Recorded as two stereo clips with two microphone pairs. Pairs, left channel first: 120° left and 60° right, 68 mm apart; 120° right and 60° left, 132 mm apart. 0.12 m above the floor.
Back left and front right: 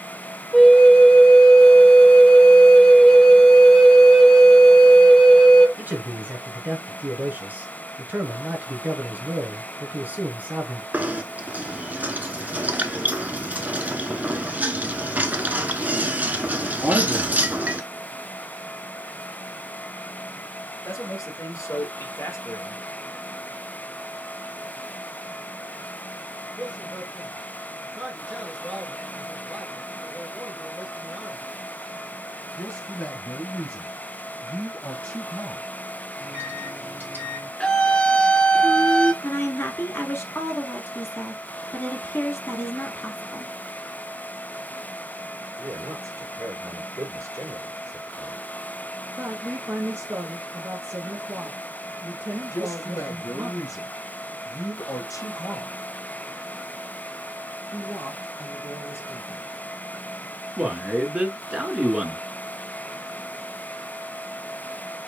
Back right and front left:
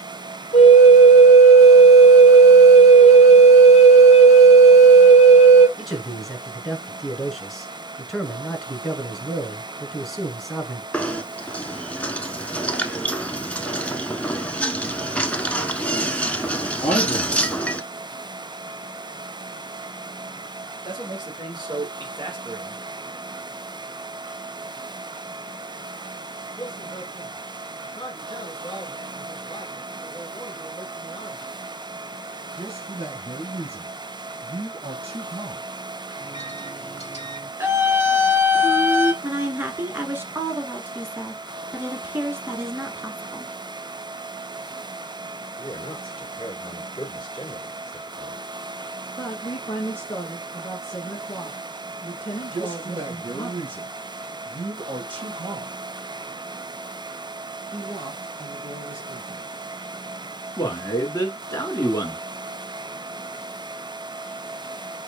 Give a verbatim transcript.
Each of these, after the death of Theodosius, determined not to be governors merely, but to assume sovereignty. That's what makes the thing so exasperating. Yes, but I'm trying to tell us well that he's black, but we're going to enlist in the army. Just for that very reason, you are too calm. When I am happy, I wish all the world to be so, but it appears that is not possible. You are not such a paragon of goodness generally, said Tom. But we finally started about seven o'clock. Lieutenant Just for that very reason, you are too calm. We walked and the door was open. Why, the dowdy one.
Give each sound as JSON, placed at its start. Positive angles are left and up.
{"t": 0.5, "sound": "a flute", "azimuth_deg": -155, "distance_m": 0.8}
{"t": 5.8, "sound": "a man speaking", "azimuth_deg": -35, "distance_m": 1.2}
{"t": 10.9, "sound": "knocking", "azimuth_deg": -55, "distance_m": 0.8}
{"t": 16.8, "sound": "a man speaking", "azimuth_deg": -120, "distance_m": 2.0}
{"t": 20.9, "sound": "a man speaking", "azimuth_deg": 105, "distance_m": 2.0}
{"t": 26.6, "sound": "a man speaking", "azimuth_deg": -135, "distance_m": 1.9}
{"t": 32.6, "sound": "a man speaking", "azimuth_deg": 75, "distance_m": 1.4}
{"t": 36.2, "sound": "a microwave", "azimuth_deg": -110, "distance_m": 2.0}
{"t": 37.6, "sound": "a scream", "azimuth_deg": 70, "distance_m": 1.1}
{"t": 39.2, "sound": "a woman speaking", "azimuth_deg": 120, "distance_m": 1.2}
{"t": 45.6, "sound": "a man speaking", "azimuth_deg": -80, "distance_m": 1.8}
{"t": 49.2, "sound": "a woman speaking", "azimuth_deg": -75, "distance_m": 1.8}
{"t": 52.5, "sound": "a man speaking", "azimuth_deg": 100, "distance_m": 2.5}
{"t": 57.7, "sound": "a woman speaking", "azimuth_deg": 85, "distance_m": 2.0}
{"t": 60.6, "sound": "a man speaking", "azimuth_deg": -110, "distance_m": 1.4}